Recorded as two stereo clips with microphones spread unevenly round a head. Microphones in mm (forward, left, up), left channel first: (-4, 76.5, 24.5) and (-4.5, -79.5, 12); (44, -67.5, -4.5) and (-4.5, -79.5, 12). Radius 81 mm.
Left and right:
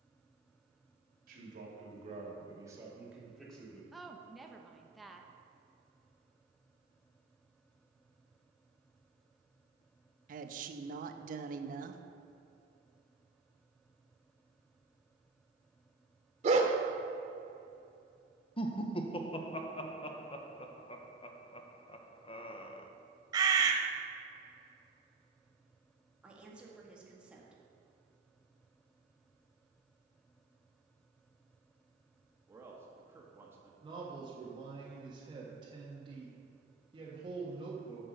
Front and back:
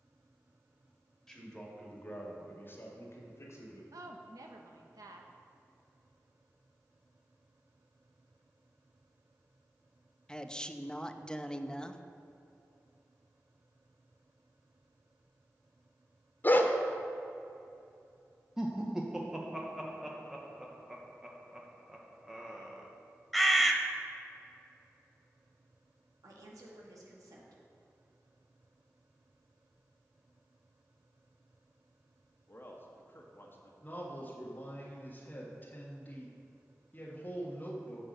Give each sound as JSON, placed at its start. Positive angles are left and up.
{"t": 1.3, "sound": "a man speaking", "azimuth_deg": -65, "distance_m": 2.5}
{"t": 3.9, "sound": "a woman speaking", "azimuth_deg": -175, "distance_m": 0.9}
{"t": 10.3, "sound": "a man speaking", "azimuth_deg": -55, "distance_m": 0.7}
{"t": 16.4, "sound": "a dog barking", "azimuth_deg": -45, "distance_m": 1.0}
{"t": 18.6, "sound": "laughter", "azimuth_deg": 85, "distance_m": 0.8}
{"t": 23.3, "sound": "a bird", "azimuth_deg": -130, "distance_m": 0.8}
{"t": 26.2, "sound": "a woman speaking", "azimuth_deg": -170, "distance_m": 1.7}
{"t": 32.5, "sound": "a man speaking", "azimuth_deg": -15, "distance_m": 1.7}
{"t": 33.8, "sound": "a man speaking", "azimuth_deg": -30, "distance_m": 1.4}